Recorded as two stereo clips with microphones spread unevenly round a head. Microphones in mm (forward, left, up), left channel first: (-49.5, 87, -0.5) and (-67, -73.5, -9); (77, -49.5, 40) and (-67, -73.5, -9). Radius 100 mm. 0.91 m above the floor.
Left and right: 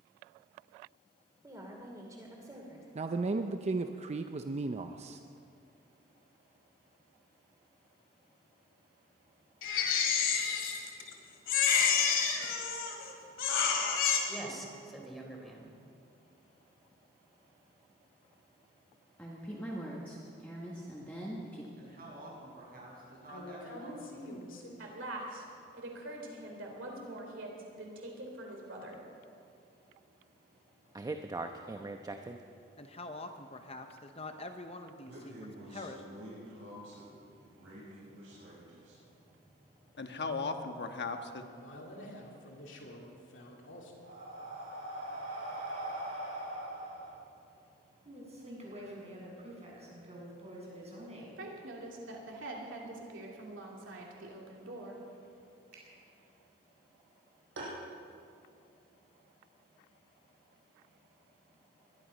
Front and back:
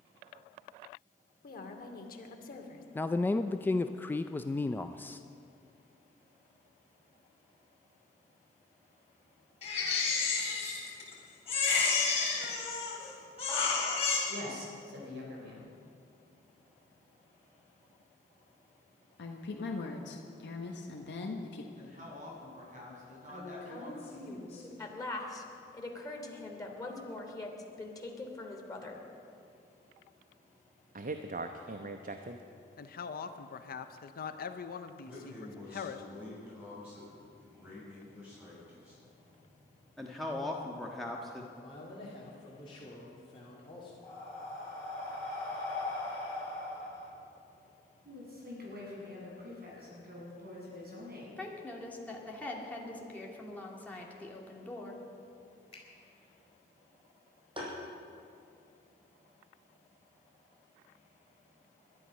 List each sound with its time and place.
1.4 s a woman speaking: 20° right, 2.5 m
3.0 s a man speaking: 90° right, 0.5 m
9.6 s a baby crying: 70° left, 2 m
14.3 s a man speaking: 175° left, 4.5 m
19.2 s a woman speaking: straight ahead, 1.5 m
21.8 s a man speaking: 130° right, 6.5 m
23.3 s a woman speaking: 75° left, 3.5 m
24.8 s a woman speaking: 60° right, 3 m
30.9 s a man speaking: 165° right, 0.8 m
32.8 s a man speaking: 35° left, 0.8 m
35.0 s a man speaking: 90° right, 7 m
40.0 s a man speaking: 100° left, 1.2 m
41.5 s a man speaking: 80° left, 3 m
44.0 s breathing: 70° right, 6 m
48.0 s a woman speaking: 150° right, 7 m
51.4 s a woman speaking: 75° right, 3 m
55.7 s a finger snap: 45° right, 5 m
57.6 s tapping: 110° right, 6 m